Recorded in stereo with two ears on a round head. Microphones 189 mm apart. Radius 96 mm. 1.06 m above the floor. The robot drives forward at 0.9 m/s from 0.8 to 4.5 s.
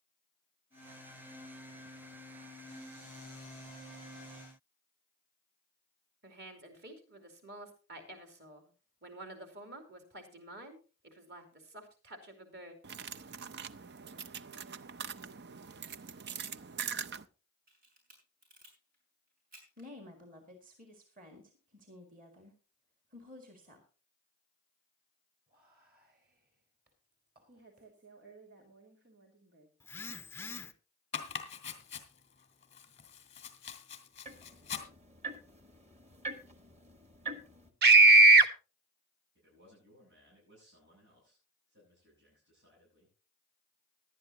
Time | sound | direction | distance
6.2 | a woman speaking | 50° right (ahead or behind) | 3 m
12.8 | cutlery clinking | 55° right (ahead or behind) | 0.6 m
17.7 | a camera shutter | 45° right (ahead or behind) | 6 m
19.8 | a woman speaking | 40° right (ahead or behind) | 2 m
25.5 | whispering | 45° right (ahead or behind) | 4.5 m
27.5 | a woman speaking | 55° right (ahead or behind) | 3 m
29.8 | a phone buzzing | 10° left (ahead or behind) | 0.8 m
31.1 | chopping | 35° left (ahead or behind) | 2 m
34.2 | ticking | 30° right (ahead or behind) | 1.4 m
37.8 | a scream | 45° right (ahead or behind) | 1.3 m
39.4 | a man speaking | 60° right (ahead or behind) | 9 m